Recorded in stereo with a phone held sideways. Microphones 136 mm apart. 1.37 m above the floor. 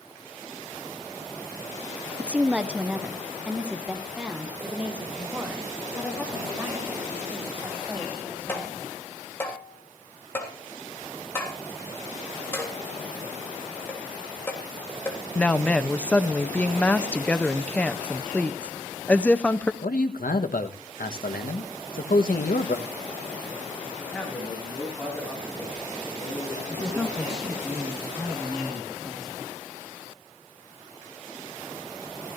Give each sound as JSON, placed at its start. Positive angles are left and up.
{"t": 2.2, "sound": "a woman speaking", "side_deg": -10, "distance_m": 0.7}
{"t": 8.5, "sound": "tapping", "side_deg": 15, "distance_m": 3.0}
{"t": 15.3, "sound": "a woman speaking", "side_deg": 10, "distance_m": 0.7}
{"t": 19.8, "sound": "a man speaking", "side_deg": 85, "distance_m": 1.3}
{"t": 23.8, "sound": "a man speaking", "side_deg": 10, "distance_m": 9.5}
{"t": 26.7, "sound": "a man speaking", "side_deg": 5, "distance_m": 1.7}